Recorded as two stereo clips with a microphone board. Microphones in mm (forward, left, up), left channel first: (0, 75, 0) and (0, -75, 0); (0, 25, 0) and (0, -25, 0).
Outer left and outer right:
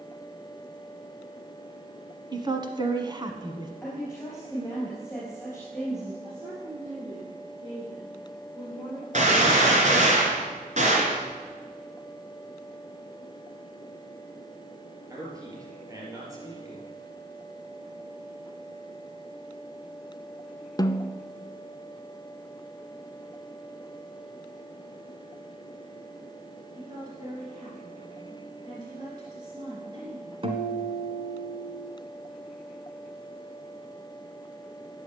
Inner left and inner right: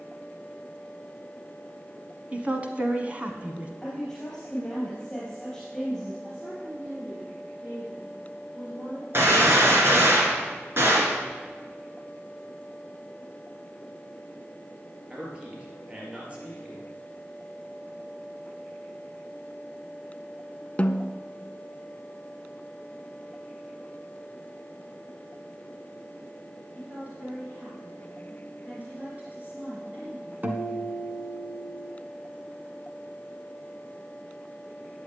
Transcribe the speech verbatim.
He felt very happy with it. I could trust a man that said such things as a certain David was born. I repeat, I am not speaking. He felt very happy and he liked to smile anyway.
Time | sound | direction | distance
2.3 | a woman speaking | 30° right (ahead or behind) | 1.4 m
3.8 | a woman speaking | centre (ahead or behind) | 3.5 m
6.2 | a woman speaking | 40° right (ahead or behind) | 4.5 m
9.1 | a gunshot | 55° right (ahead or behind) | 3 m
15.1 | a man speaking | 25° right (ahead or behind) | 3.5 m
20.8 | a snare drum | 25° left (ahead or behind) | 0.6 m
26.8 | a woman speaking | 30° right (ahead or behind) | 3 m
30.4 | a guitar | 35° right (ahead or behind) | 1.3 m